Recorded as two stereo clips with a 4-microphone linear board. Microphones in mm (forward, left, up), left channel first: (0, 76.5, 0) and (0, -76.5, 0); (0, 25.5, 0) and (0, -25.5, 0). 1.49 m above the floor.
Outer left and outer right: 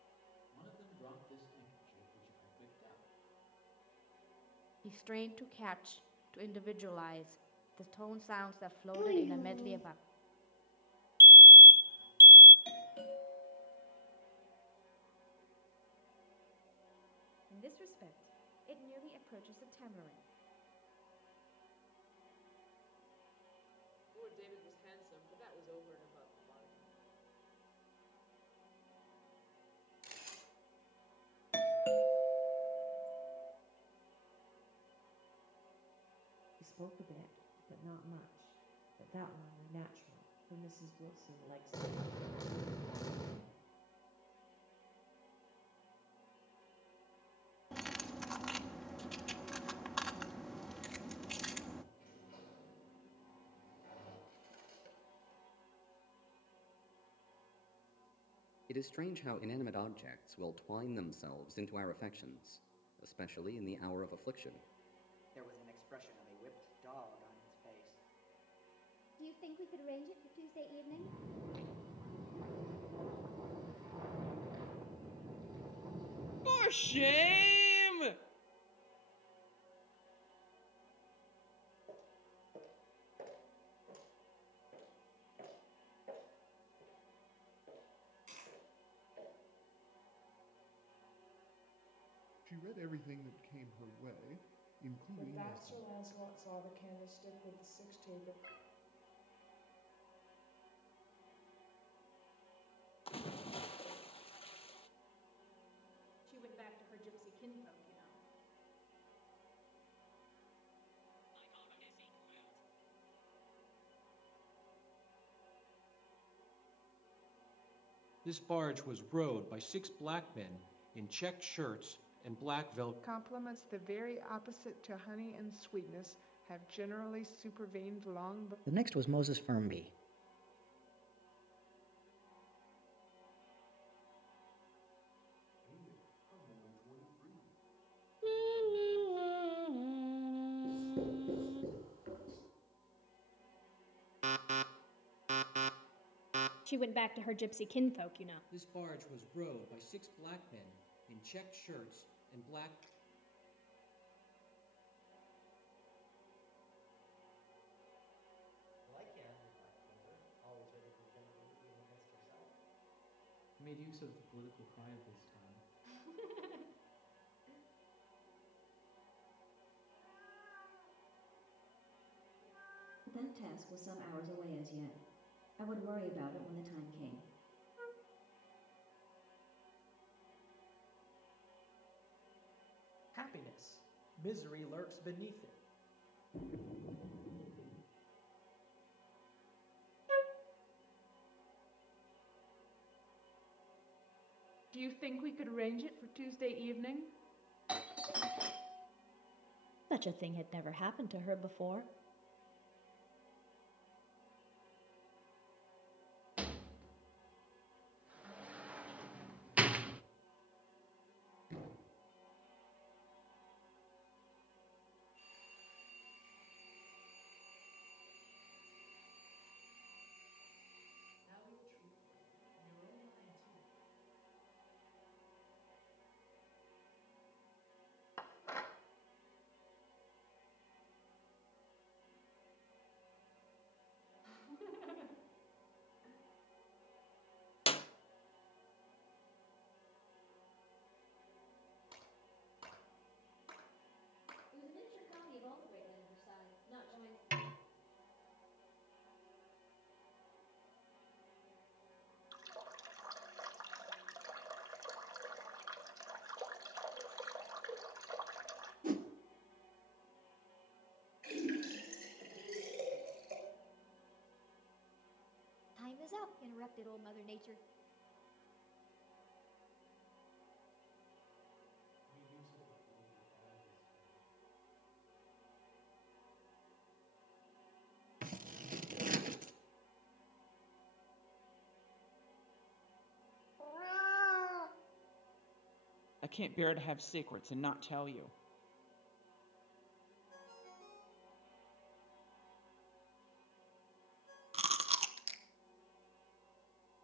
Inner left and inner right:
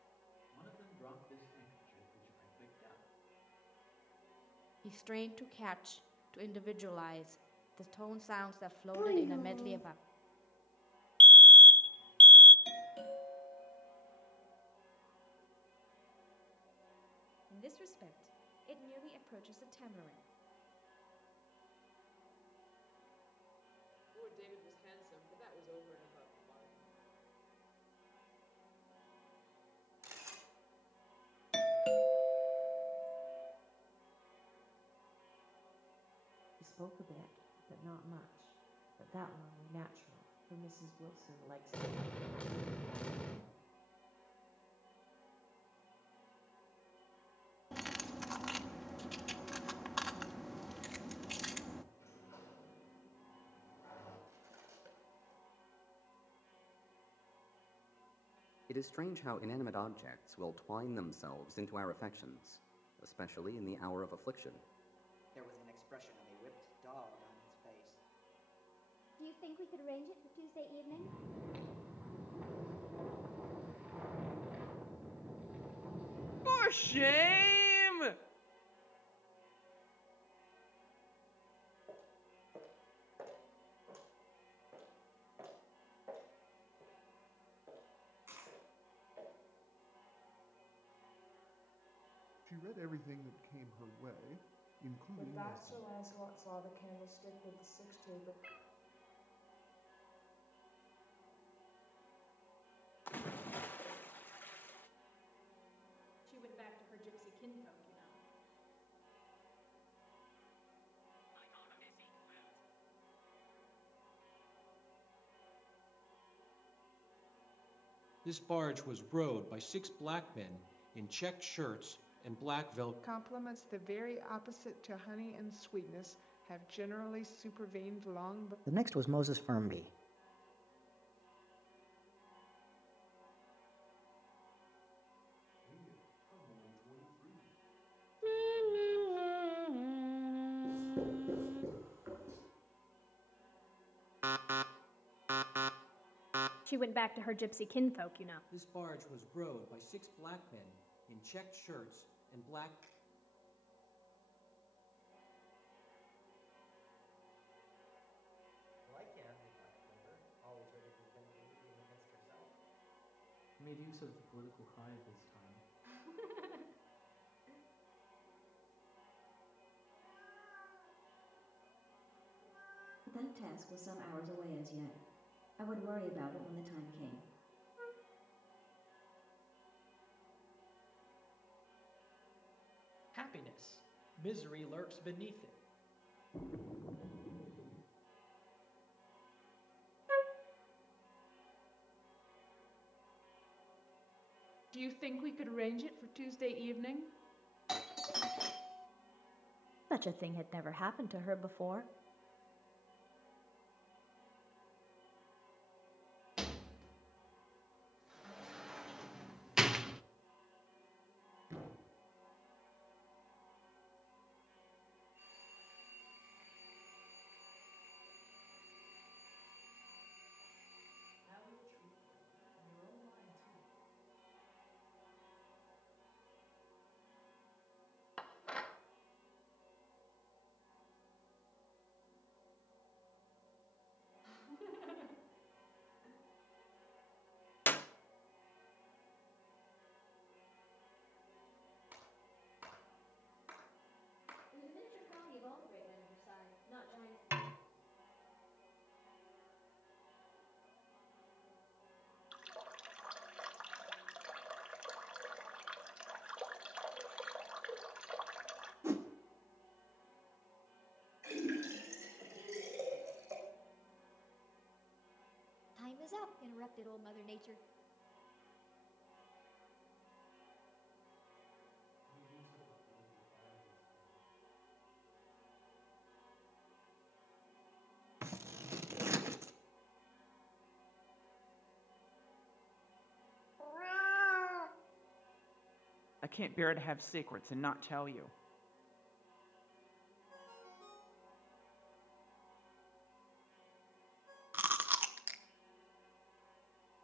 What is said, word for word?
One of them dropped this ink, which I picked up. He strained to catch, to individualize, the tone sounds that floated in a medley of In this respect, it nearly approaches a tambourine. Lord David was handsome, but that was over and above the bargain. He spoke a bit, but not much. But that one was natural, for Missus Wilson likes it. It is strange how inanimate objects will twine themselves into our affections, especially in the hour of affliction. There was an expression of a whipped dog on its face. Do you think we could arrange it for Tuesday evening? For shame! She read everything that came her way, including... But back Sir Lancelot saw the candlestick with the six taper... She went back to her gypsy kinfolk, you know. This barge was rowed by six black men in checked shirts and black velvet. Compliments the very opposite to honey and sweetness have generally supervened long before. The next was Moses Firmby. She went back to her gypsy kinfolk, you know. This barge was rowed by six black men in checked shirts and black... Well, I can't make my finger, always ready to defend the Indian against herself. He made use of the political hide this time. That task was some hours away as yet. I would worry about it when the time came. Happiness. Misery lurks beneath it. Do you think we could arrange it for Tuesday evening? Such a thing had never happened to her before. There's a miniature copy of Aldred at her side, not giant. Time is up, interrupted Old Mother Nature. I can't bear to have secrets and not tell you.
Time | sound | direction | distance
0.5 | a man speaking | 40° left (ahead or behind) | 5 m
4.8 | a woman speaking | 10° left (ahead or behind) | 0.9 m
8.9 | a child speaking | 50° left (ahead or behind) | 0.6 m
11.2 | a fire alarm | 25° left (ahead or behind) | 0.6 m
12.7 | a doorbell | 5° left (ahead or behind) | 5.5 m
17.5 | a woman speaking | 10° right (ahead or behind) | 1.3 m
24.1 | a woman speaking | centre (ahead or behind) | 4 m
30.0 | a camera shutter | 75° right (ahead or behind) | 6 m
31.5 | a doorbell | 15° left (ahead or behind) | 1.8 m
36.6 | a woman speaking | 55° right (ahead or behind) | 1.3 m
41.7 | an explosion | 25° left (ahead or behind) | 3 m
47.7 | cutlery clinking | centre (ahead or behind) | 1.0 m
51.9 | a sliding door | 75° left (ahead or behind) | 4.5 m
54.3 | cutlery clinking | 80° right | 5.5 m
58.7 | a man speaking | 70° left (ahead or behind) | 0.7 m
65.3 | a man speaking | 5° right (ahead or behind) | 3.5 m
69.2 | a woman speaking | 55° left (ahead or behind) | 0.9 m
70.9 | snoring | 30° right (ahead or behind) | 8 m
76.5 | a shout | 45° left (ahead or behind) | 0.6 m
81.9 | footsteps | 50° right (ahead or behind) | 3 m
88.3 | a dropped coin | 55° right (ahead or behind) | 3.5 m
92.5 | a man speaking | 65° right (ahead or behind) | 0.8 m
95.2 | a woman speaking | 65° left (ahead or behind) | 4.5 m
98.4 | a cat meowing | 25° right (ahead or behind) | 2.5 m
103.1 | a splash | 40° left (ahead or behind) | 0.8 m
106.3 | a woman speaking | 5° right (ahead or behind) | 3.5 m
111.3 | whispering | 45° left (ahead or behind) | 0.8 m
118.2 | a man speaking | 5° right (ahead or behind) | 1.2 m
123.0 | a woman speaking | 5° right (ahead or behind) | 1.1 m
128.7 | a man speaking | 70° right (ahead or behind) | 0.5 m
135.6 | a man speaking | 10° left (ahead or behind) | 8.5 m
138.2 | singing | 35° right (ahead or behind) | 1.0 m
140.6 | writing | 65° right (ahead or behind) | 9 m
144.2 | an alarm | 50° right (ahead or behind) | 0.7 m
146.7 | a woman speaking | 45° left (ahead or behind) | 0.7 m
148.5 | a man speaking | 75° left (ahead or behind) | 1.6 m
152.8 | a finger snap | 60° right (ahead or behind) | 9 m
158.9 | a man speaking | 60° right (ahead or behind) | 5 m
163.6 | a man speaking | 85° left | 2 m
165.8 | laughter | 50° right (ahead or behind) | 2 m
169.9 | a cat meowing | 5° right (ahead or behind) | 6.5 m
173.1 | a woman speaking | 55° right (ahead or behind) | 2.5 m
177.8 | a flute | 5° right (ahead or behind) | 1.0 m
183.1 | a man speaking | 20° left (ahead or behind) | 2.0 m
186.3 | a splash | 65° left (ahead or behind) | 0.7 m
190.1 | a flute | 45° right (ahead or behind) | 0.5 m
194.7 | a woman speaking | 10° right (ahead or behind) | 1.1 m
197.7 | a doorbell | 5° right (ahead or behind) | 0.6 m
199.9 | a woman speaking | 50° right (ahead or behind) | 0.8 m
206.4 | a rattle | 10° right (ahead or behind) | 0.6 m
211.5 | a thud | 70° right (ahead or behind) | 6.5 m
215.2 | a phone ringing | 45° right (ahead or behind) | 9.5 m
221.2 | a woman speaking | 85° right | 8 m
228.2 | dishes clattering | 15° left (ahead or behind) | 1.2 m
234.2 | laughter | 5° left (ahead or behind) | 6.5 m
237.7 | a clap | 40° left (ahead or behind) | 0.6 m
241.9 | a clap | 35° right (ahead or behind) | 9 m
244.5 | a woman speaking | 35° left (ahead or behind) | 5.5 m
247.3 | a snare drum | 60° right (ahead or behind) | 1.5 m
252.3 | a running tap | 25° right (ahead or behind) | 1.2 m
258.8 | a whoosh | 65° right (ahead or behind) | 1.4 m
261.2 | a splash | 85° right | 6 m
265.8 | a woman speaking | 5° left (ahead or behind) | 1.5 m
272.1 | a man speaking | 60° right (ahead or behind) | 8.5 m
278.2 | scissors | 60° right (ahead or behind) | 1.0 m
283.6 | a cat meowing | 30° left (ahead or behind) | 0.7 m
286.2 | a woman speaking | 40° left (ahead or behind) | 0.6 m
290.3 | a ringtone | 75° right (ahead or behind) | 5 m
294.5 | chewing | 40° right (ahead or behind) | 1.0 m